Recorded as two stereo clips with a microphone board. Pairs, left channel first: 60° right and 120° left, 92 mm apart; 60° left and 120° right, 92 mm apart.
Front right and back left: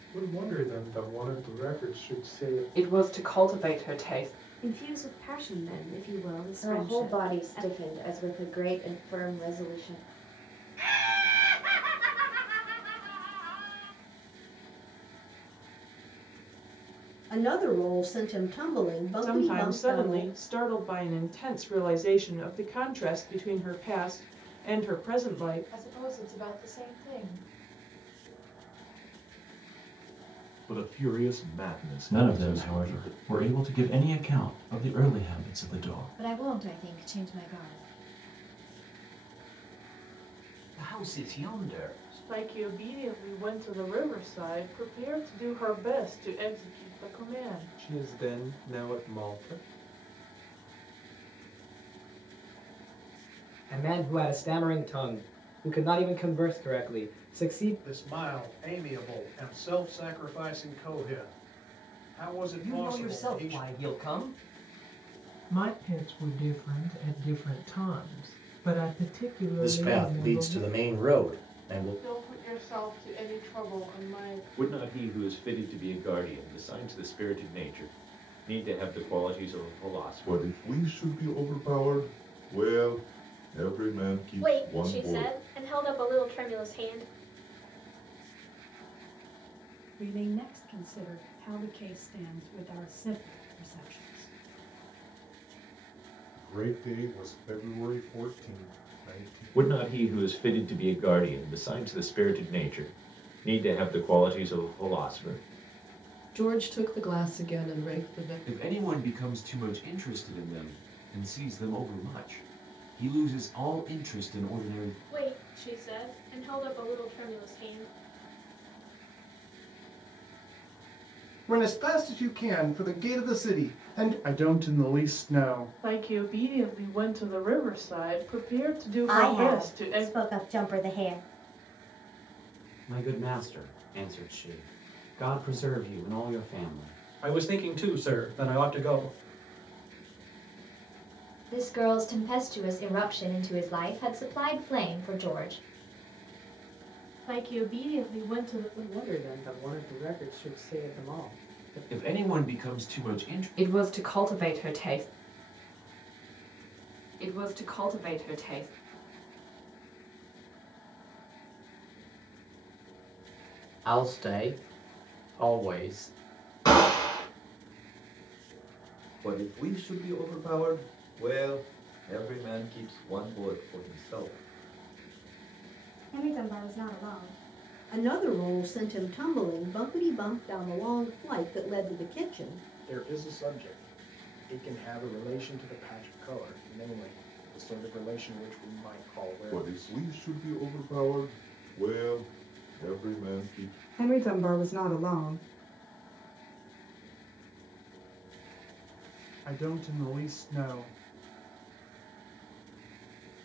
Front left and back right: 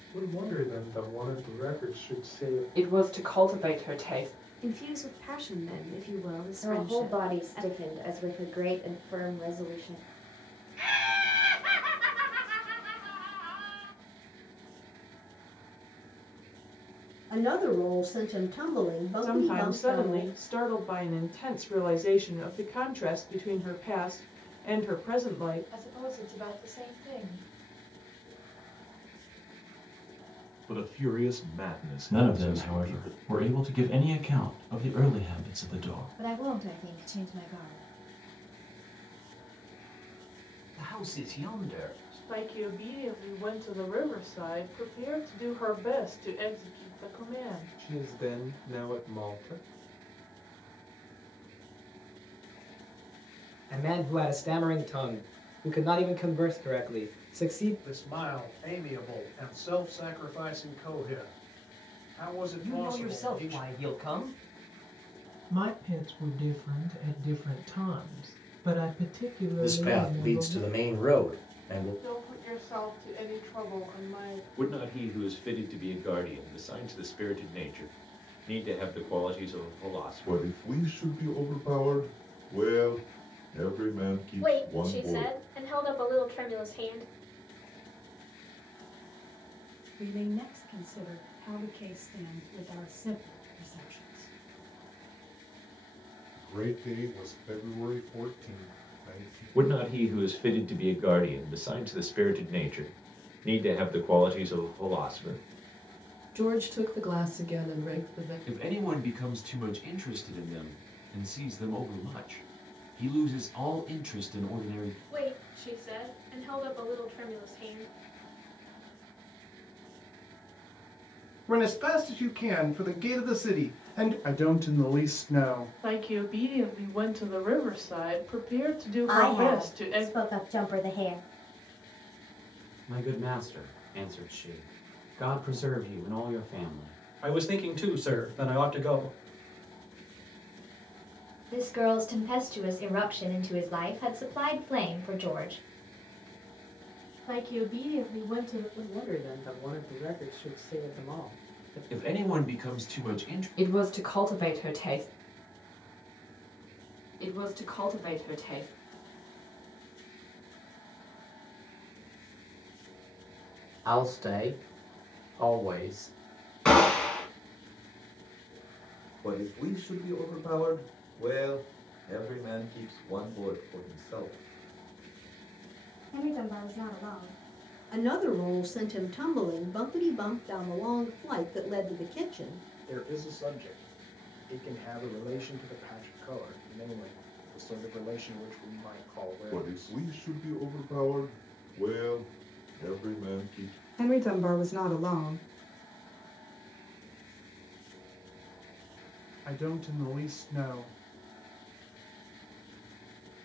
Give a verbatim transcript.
No wonder then that one of the records should say it was to cultivate her taste. Infused with passion then, if you will, this Her whole body stiffened as with a great and firm resolution. Another roll sent him tumbling, bumping, Sometimes suddenly, bump, startled by an intense realization of the contrast between her past and her present life. I suppose it's about the same thing. But a furious madness. None of them, however, were able to give any account of the early habits of the dog. But I won't, I think, change my garb. The house is yonder. Spiky obediently went to the riverside, prepared to do her best to execute the command. She is then now at Malta? A man who had a stammering tongue, who could not even converse correctly, succeed. This mild, amiable, and self-sacrificing Kohen. How was it you possible? You know yourself why he'll come. My pets were different at different times, but I particularly... This path leads to the main road, and will... Don't put yourself to any trouble on my... Would not he who is fitted to be a guardian, besides the spirited nature, need to have the qualities of a philosopher? But if we should be overpowered, well... Every man keeps Wait, one she board. said, and held up a little tremulous hand. We may next consider how the case stands with our simple perceptions. The great day was February fourteenth, nineteen... Would not he who is fitted to be a guardian, besides the spirited nature, need to have the qualities of a philosopher? George took the glass again and raked the victim. If anyone becomes too much interested in them, and sees them overmuch, he loses all interest in ordinary... Wait, she said, and held up a little tremulous hand. Run as fast as you can for the gate of the city, and... I don't in the least know. Psyche obediently went to the riverside, prepared to do her I best have, to... spoke up Jumper the Hare. My good master, answered she, God preserve you and all your family. I was thinking too, sir, that I ought to go. This girl's tempestuous irruption into his life had supplied flame for George. Psyche obediently went to the... No wonder then that one of the records should say of them all. If anyone becomes too much interested... It was to cultivate her taste. It was to cultivate her taste. I'll stay. Always. But if we should be overpowered, well, every man keeps one board for himself. Henry Dunbar was not alone. Another roll sent him tumbling, bumpity-bump down the long flight that led to the kitchen. There is a subject. It can have a relation to the patch of color, namely, the sort of relation which we might call rare. But if we should be overpowered, well, every man keeps... Henry Dunbar was not alone. I don't in the least know.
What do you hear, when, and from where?
0.1 s a man speaking: 50° left, 1.8 m; by 2.6 s 20° right, 1.9 m
2.8 s a woman speaking: 115° right, 1.7 m
4.6 s a woman speaking: 40° right, 1.0 m
6.6 s a woman speaking: 70° right, 1.4 m
10.8 s laughter: 165° left, 1.2 m
17.3 s a woman speaking: 120° right, 1.8 m
19.2 s a woman speaking: 10° left, 0.9 m
25.7 s a woman speaking: 40° right, 1.7 m
30.7 s a man speaking: 40° right, 1.0 m
32.1 s a man speaking: 35° right, 1.9 m
36.2 s a woman speaking: 155° right, 1.2 m
40.8 s a man speaking: 5° right, 1.4 m
42.3 s a woman speaking: 90° left, 1.0 m
47.8 s a man speaking: 10° left, 0.9 m
53.7 s a man speaking: 35° right, 0.9 m
57.8 s a man speaking: 5° left, 1.6 m
62.6 s a man speaking: 40° right, 2.0 m
65.5 s a woman speaking: 120° right, 1.8 m
69.6 s a man speaking: 95° left, 1.0 m
72.0 s a woman speaking: 15° left, 1.3 m
74.6 s a man speaking: 135° left, 0.8 m
80.2 s a man speaking: 5° right, 1.9 m
84.4 s a woman speaking: 10° left, 1.7 m
90.0 s a man speaking: 105° right, 1.1 m
96.4 s a man speaking: 155° left, 1.3 m
99.5 s a man speaking: 80° right, 0.8 m
106.3 s a woman speaking: 120° right, 0.8 m
108.5 s a man speaking: 165° left, 1.2 m
115.1 s a woman speaking: 50° right, 1.8 m
121.5 s a man speaking: 40° right, 2 m
124.2 s a man speaking: 75° left, 0.9 m
125.8 s a woman speaking: 160° left, 1.2 m
129.1 s a woman speaking: 25° left, 1.6 m
132.9 s a man speaking: 80° right, 0.9 m
137.2 s a man speaking: 170° left, 1.2 m
141.5 s a woman speaking: 60° right, 1.2 m
147.3 s a woman speaking: 35° left, 1.9 m
148.8 s a man speaking: 95° left, 0.9 m
151.9 s a man speaking: 15° right, 1.5 m
153.6 s a woman speaking: 35° left, 1.7 m
157.2 s a woman speaking: 50° left, 1.5 m
163.8 s a man speaking: 145° right, 1.1 m
166.7 s a gunshot: 20° right, 1.0 m
169.2 s a man speaking: 25° left, 1.1 m
176.1 s a woman speaking: 15° left, 1.6 m
177.9 s a woman speaking: 25° right, 1.1 m
182.9 s a man speaking: 125° right, 1.2 m
189.5 s a man speaking: 45° right, 1.3 m
194.0 s a woman speaking: 25° right, 0.8 m
199.4 s a man speaking: 55° right, 1.0 m